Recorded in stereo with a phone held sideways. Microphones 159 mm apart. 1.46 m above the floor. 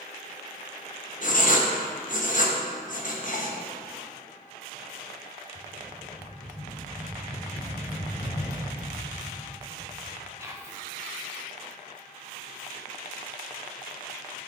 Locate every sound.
1.2 s writing: 55° left (ahead or behind), 1.3 m
5.5 s a rattle: 45° left (ahead or behind), 1.9 m
10.4 s whispering: 15° right (ahead or behind), 0.7 m